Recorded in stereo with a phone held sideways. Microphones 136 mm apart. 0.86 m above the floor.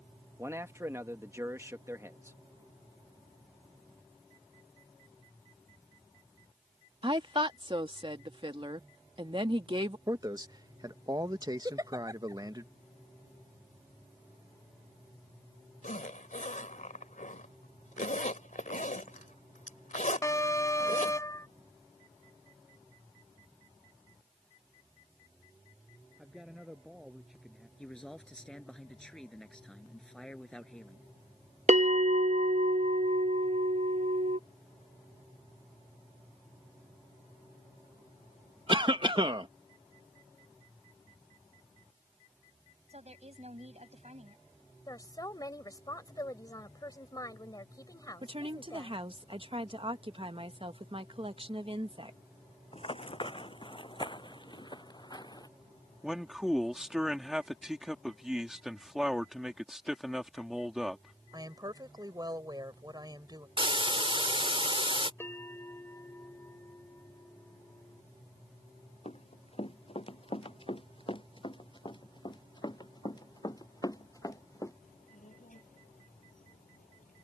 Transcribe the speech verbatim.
One after another, the jurors shook their heads. "I thought so," said the fiddler, and then he gave... Porthos had all the taste and pride of a landed... I've got another ball which you can have. He resolved to stand behind a tree the next time and fire without hailing. So there is no need of defending it. There are so many responsibilities on a person's mind when they're keeping house. Returning to the house, I tried to occupy myself with my collection of insects. When cool, stir in half a teacup of yeast and flour to make it stiff enough to mold up. I am perfectly well aware of what I am doing.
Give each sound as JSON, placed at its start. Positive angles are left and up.
{"t": 0.4, "sound": "a man speaking", "side_deg": -20}
{"t": 7.0, "sound": "a woman speaking", "side_deg": -40}
{"t": 10.1, "sound": "a man speaking", "side_deg": -30}
{"t": 11.7, "sound": "a giggle", "side_deg": -30}
{"t": 15.8, "sound": "a zipper", "side_deg": 80}
{"t": 20.2, "sound": "an alarm", "side_deg": 25}
{"t": 26.2, "sound": "a man speaking", "side_deg": -5}
{"t": 27.8, "sound": "a man speaking", "side_deg": 5}
{"t": 31.7, "sound": "a bell", "side_deg": -70}
{"t": 38.7, "sound": "a cough", "side_deg": -40}
{"t": 42.9, "sound": "a woman speaking", "side_deg": -60}
{"t": 44.9, "sound": "a woman speaking", "side_deg": 30}
{"t": 48.2, "sound": "a woman speaking", "side_deg": -45}
{"t": 52.7, "sound": "running footsteps", "side_deg": 45}
{"t": 56.0, "sound": "a man speaking", "side_deg": -5}
{"t": 61.3, "sound": "a woman speaking", "side_deg": -30}
{"t": 63.6, "sound": "a hiss", "side_deg": -45}
{"t": 65.2, "sound": "a bell", "side_deg": 20}
{"t": 69.0, "sound": "running footsteps", "side_deg": 50}
{"t": 74.8, "sound": "a child speaking", "side_deg": 85}